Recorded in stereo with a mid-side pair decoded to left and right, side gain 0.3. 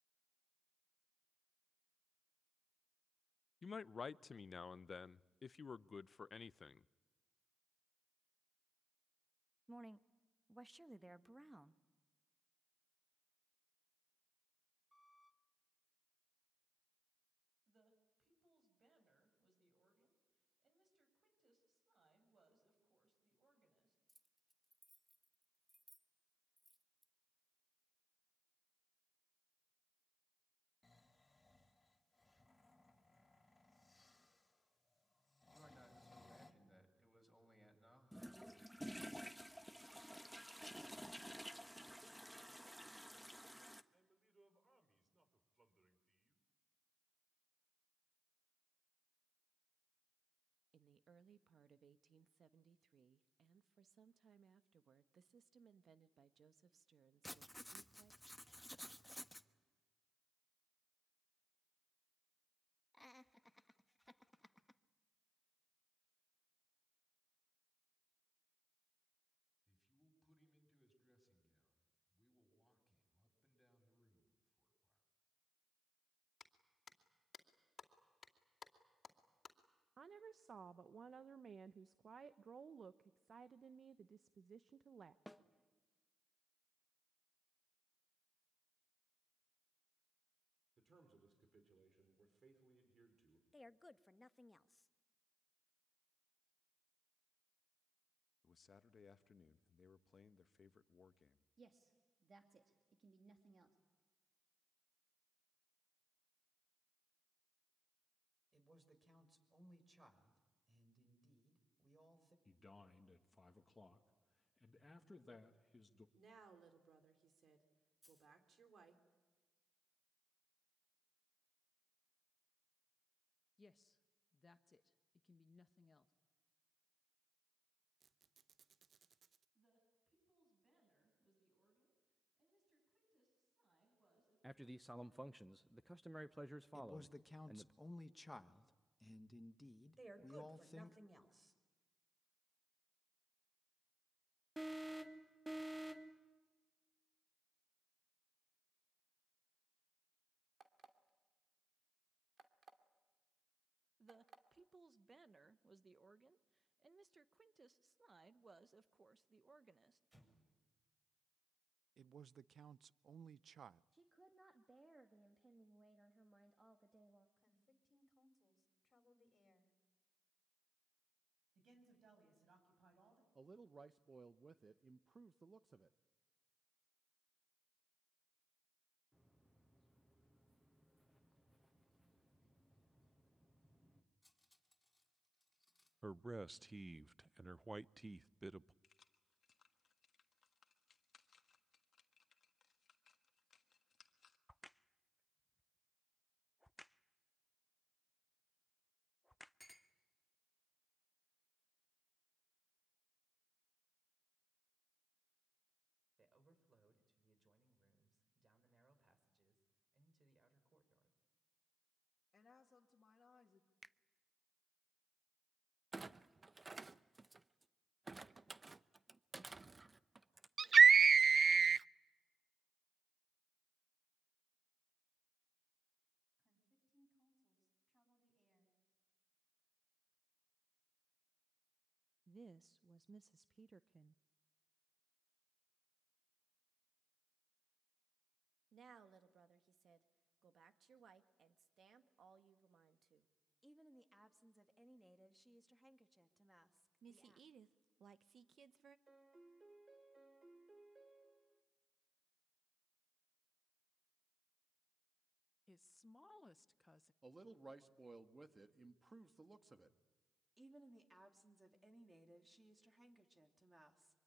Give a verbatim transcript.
You might write to me now and then if you were good for anything. Morning. Why, surely they are brown. The People's Banner was the organ, and Mister Quintus Sly was, of course, the organist. You are not to imagine that it was only at now. I'm the leader of armies, not of plundering thieves. In the early part of eighteen seventy-three, and for some time afterward, the system invented by Joseph Stearns was used by... If you will put him into his dressing gown, we will walk him up and down the room for a while. I never saw but one other man whose quiet, droll look excited in me the disposition to laugh. The terms of this capitulation were faithfully adhered to. They are good for nothing else. It was Saturday afternoon, and they were playing their favorite war game. Yes, that's it. It can be nothing else. It was the Count's only child, and indeed, we all think... He dined at five o'clock, and after that, his... Do- now, little brother, he said, go back to your wife. Yes, that's it. It can be nothing else. After these solemn functions, the customary pleasures followed. It was the Count's the... only child, and indeed, they are we good all for think... nothing else. The People's Banner was the organ, and Mister Quintus Slide was, of course, the organist. It was the Count's only child. She could not bear the impending weight on her mind all the day long. Conflicting counsels troubled the air. The Gens of Dullius had occupied all the... A little rice boiled with it improves the looks of it. Her breast heaved, and her white teeth bit a... They overflowed into the adjoining rooms, down the narrow passages, and into the outer courtyard. And as unto mine eyes it... Conflicting counsels trouble the air. This was Missus Peterkin. Now, little brother, he said, go back to your wife and stamp all you've a mind to. Even in the absence of any native, she used her handkerchief to mask. Missy yeah. Edith, like sea kids for... His smallest cousin. A little rice boiled with it improves the looks of it. Even in the absence of any native, she used her handkerchief to mask.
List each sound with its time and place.
3.6 s a man speaking: 60° left, 0.5 m
9.7 s a woman speaking: 5° right, 1.2 m
14.9 s a squeak: 5° left, 1.9 m
17.7 s a woman speaking: 55° right, 8 m
24.1 s keys jangling: straight ahead, 1.2 m
30.8 s snoring: 30° left, 2.5 m
35.5 s a man speaking: straight ahead, 7.5 m
38.1 s a toilet flushing: 5° left, 1.3 m
43.9 s a man speaking: 30° right, 5 m
50.7 s a woman speaking: 65° right, 1.2 m
57.2 s writing: 15° left, 1.2 m
62.9 s laughter: 15° left, 1.4 m
69.7 s a man speaking: 10° left, 7.5 m
76.4 s a clap: 60° left, 2.5 m
80.0 s a woman speaking: 55° right, 0.8 m
85.3 s a snare drum: 15° left, 1.4 m
90.8 s a man speaking: 50° right, 5 m
93.5 s a woman speaking: 30° left, 1.1 m
98.4 s a man speaking: 65° left, 1.0 m
101.6 s a woman speaking: 45° right, 2.5 m
108.5 s a man speaking: 25° right, 6 m
112.5 s a man speaking: 35° left, 1.8 m
116.2 s a woman speaking: 65° right, 3 m
118.0 s a dropped coin: 5° right, 7.5 m
123.6 s a woman speaking: 45° left, 1.1 m
128.0 s a squeak: 60° right, 0.7 m
129.6 s a woman speaking: 40° right, 10 m
134.4 s a man speaking: straight ahead, 0.7 m
136.7 s a man speaking: 25° left, 1.4 m
140.0 s a woman speaking: 20° right, 4.5 m
144.6 s an alarm: 5° right, 2.5 m
150.6 s an alarm clock: 55° right, 2.5 m
154.0 s a woman speaking: 35° right, 1.2 m
160.1 s an explosion: 15° right, 7 m
162.0 s a man speaking: 65° right, 0.5 m
163.9 s a woman speaking: 20° right, 2 m
167.4 s a woman speaking: 50° left, 3 m
171.6 s a man speaking: 70° right, 8 m
173.3 s a man speaking: 35° right, 0.8 m
179.1 s footsteps: straight ahead, 5.5 m
184.2 s cutlery clinking: 20° left, 5.5 m
186.0 s a man speaking: 15° right, 0.6 m
188.8 s keys jangling: 70° left, 1.5 m
194.5 s a crack: 15° left, 0.5 m
199.6 s a clink: 10° left, 1.9 m
206.2 s a man speaking: 40° right, 5.5 m
212.3 s a woman speaking: 55° left, 2 m
213.8 s a finger snap: 5° right, 0.6 m
215.9 s a clunk: 25° right, 0.9 m
220.6 s a scream: 50° right, 0.5 m
226.4 s a woman speaking: 10° right, 9.5 m
232.3 s a woman speaking: 35° right, 0.6 m
238.7 s a woman speaking: 70° right, 1.8 m
243.6 s a woman speaking: straight ahead, 2 m
247.0 s a woman speaking: 65° right, 1.1 m
249.1 s a piano: 30° right, 2.5 m
255.7 s a woman speaking: 30° left, 0.9 m
257.2 s a man speaking: 25° right, 1.8 m
260.6 s a woman speaking: 15° right, 3 m